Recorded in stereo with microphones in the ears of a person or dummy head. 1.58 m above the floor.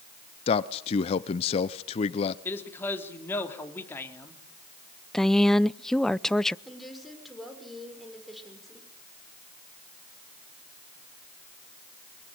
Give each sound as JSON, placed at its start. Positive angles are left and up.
{"t": 0.5, "sound": "a man speaking", "side_deg": 40, "distance_m": 0.7}
{"t": 2.5, "sound": "a man speaking", "side_deg": 20, "distance_m": 3.0}
{"t": 5.1, "sound": "a woman speaking", "side_deg": 5, "distance_m": 0.6}
{"t": 6.7, "sound": "a woman speaking", "side_deg": 5, "distance_m": 6.5}